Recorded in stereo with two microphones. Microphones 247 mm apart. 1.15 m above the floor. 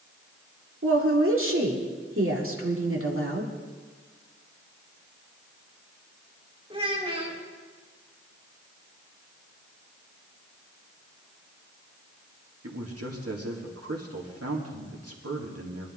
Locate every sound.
0.8 s a woman speaking: 60° right (ahead or behind), 2.5 m
6.7 s a child speaking: 20° right (ahead or behind), 3 m
12.6 s a man speaking: 75° right (ahead or behind), 2 m